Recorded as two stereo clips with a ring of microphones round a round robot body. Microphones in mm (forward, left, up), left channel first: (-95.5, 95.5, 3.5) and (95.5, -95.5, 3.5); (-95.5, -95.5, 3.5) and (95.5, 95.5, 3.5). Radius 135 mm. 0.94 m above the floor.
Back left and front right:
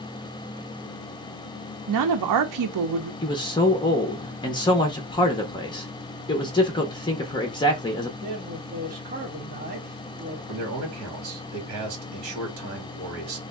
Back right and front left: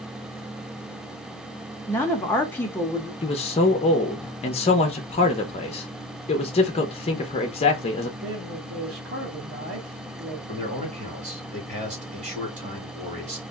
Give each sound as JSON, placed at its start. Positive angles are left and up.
{"t": 1.9, "sound": "a woman speaking", "azimuth_deg": -50, "distance_m": 0.6}
{"t": 3.2, "sound": "a man speaking", "azimuth_deg": -170, "distance_m": 0.6}
{"t": 8.2, "sound": "a man speaking", "azimuth_deg": 10, "distance_m": 1.8}
{"t": 10.5, "sound": "a man speaking", "azimuth_deg": -15, "distance_m": 1.6}